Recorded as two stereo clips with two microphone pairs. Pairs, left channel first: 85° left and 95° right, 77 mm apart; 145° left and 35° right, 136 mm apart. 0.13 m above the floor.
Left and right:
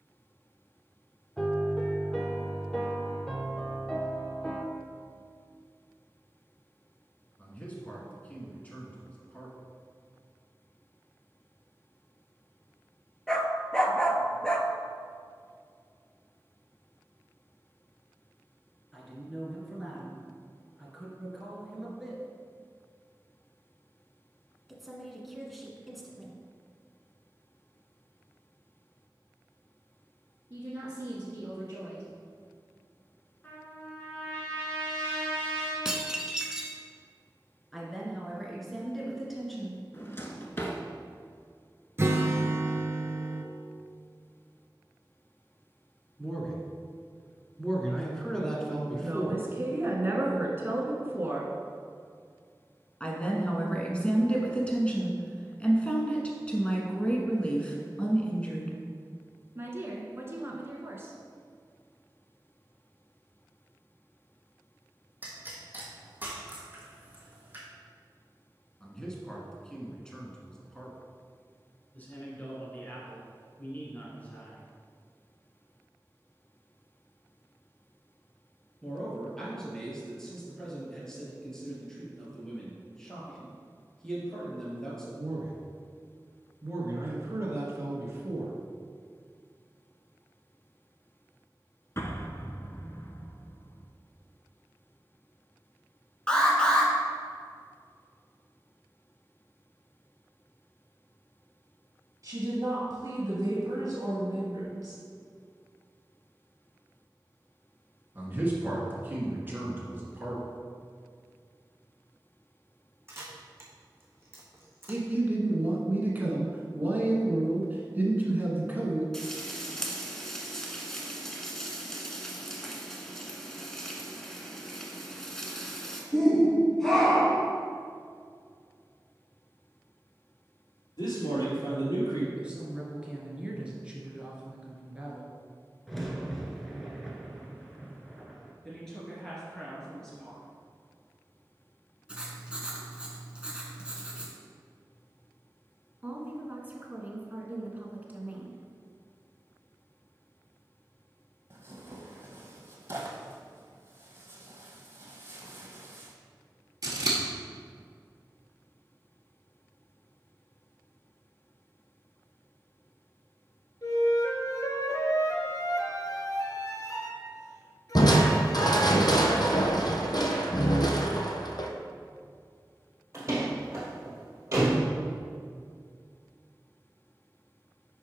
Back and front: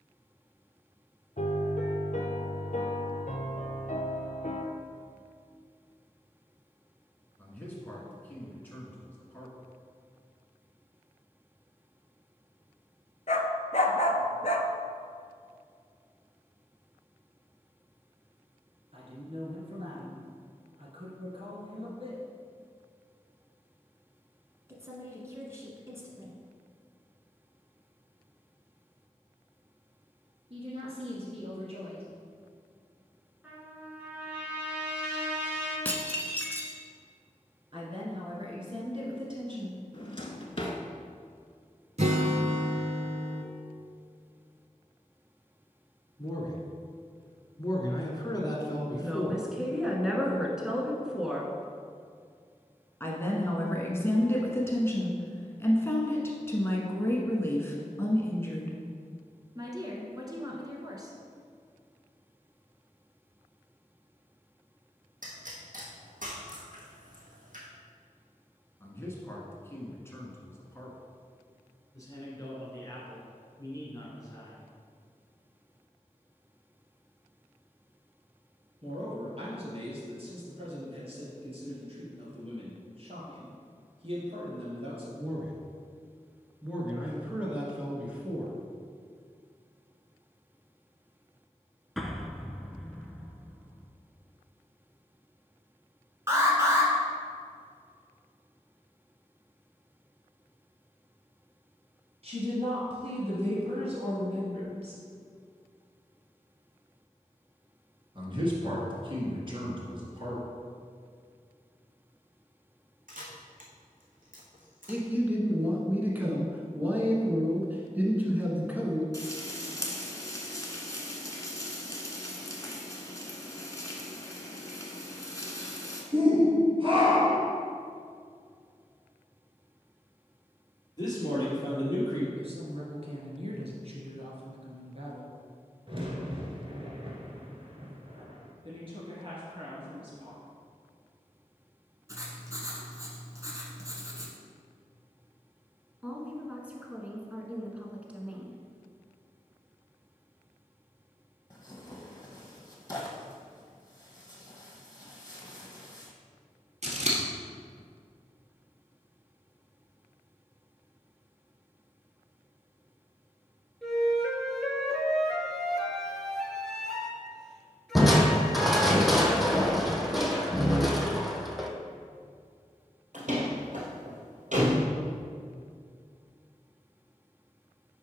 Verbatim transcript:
On his part, the king returned to his apartment. I didn't know him from Adam. I couldn't recall him a bit. Get somebody to cure the sheep instantly. You do not seem to be overjoyed. I then, however, examined it with attention. Morgan. Morgan, I've heard of that fellow before. No, Miss Katie, I've never heard tell of it before. I then, however, examined it with attention and found it, to my great relief, uninjured. My dear, what do you want with your horse? On his part, the king returned to his apartment. This anecdote of the apple, we need not desire. Moreover, I was amazed that since the president had said he considered the treatment of the women shocking, he had pardoned them without such. Morgan. Morgan, I've heard of that fellow before. She did not plead the vapors or the midribs. On his part, the king returned to his apartment. If you didn't want me to come, why in the world didn't you have the code? Hoo-ha! This morning found the new creepers. Some rebel cannoneer doesn't shoot it off in the coming battle. Then he took a half crown from his pocket. All Paperbox recordings are in the public domain.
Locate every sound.
1.4 s a piano: 170° left, 0.8 m
7.4 s a man speaking: 100° left, 1.4 m
13.3 s a dog barking: 165° left, 0.6 m
18.9 s a man speaking: 10° right, 1.9 m
24.7 s a woman speaking: 10° right, 1.3 m
30.5 s a woman speaking: 45° right, 1.9 m
33.4 s a trumpet: 35° left, 1.9 m
35.9 s dishes clattering: 160° right, 0.8 m
37.7 s a woman speaking: 5° right, 1.9 m
39.9 s a drawer: 130° left, 0.7 m
42.0 s a guitar: 45° right, 0.7 m
46.2 s a man speaking: 160° left, 1.2 m
49.0 s a woman speaking: 115° right, 1.2 m
53.0 s a woman speaking: 125° left, 1.1 m
59.5 s a woman speaking: 70° right, 1.3 m
65.2 s a pop: 30° right, 1.9 m
68.8 s a man speaking: 150° left, 1.2 m
71.9 s a man speaking: 125° left, 1.9 m
78.8 s a man speaking: 5° left, 2.5 m
85.2 s a man speaking: 110° right, 1.4 m
92.0 s an explosion: 55° left, 0.6 m
96.3 s an alarm: 15° left, 1.5 m
102.2 s a woman speaking: 60° right, 2.5 m
108.2 s a man speaking: 50° right, 2.0 m
113.1 s a camera shutter: 35° right, 1.6 m
114.9 s a man speaking: 90° right, 1.1 m
119.1 s frying: 160° left, 1.2 m
126.1 s a shout: straight ahead, 2 m
131.0 s a man speaking: 90° left, 2.5 m
132.4 s a woman speaking: 25° right, 1.6 m
135.9 s a crack: 5° right, 1.1 m
138.6 s a woman speaking: 5° left, 2.5 m
142.1 s writing: 40° right, 1.2 m
146.0 s a woman speaking: 100° right, 1.1 m
151.5 s tearing paper: 145° right, 1.3 m
156.8 s scissors: 55° right, 1.8 m
163.8 s a flute: 60° left, 0.9 m
167.9 s crushing: 55° left, 0.8 m
173.1 s a door slam: 45° right, 2.5 m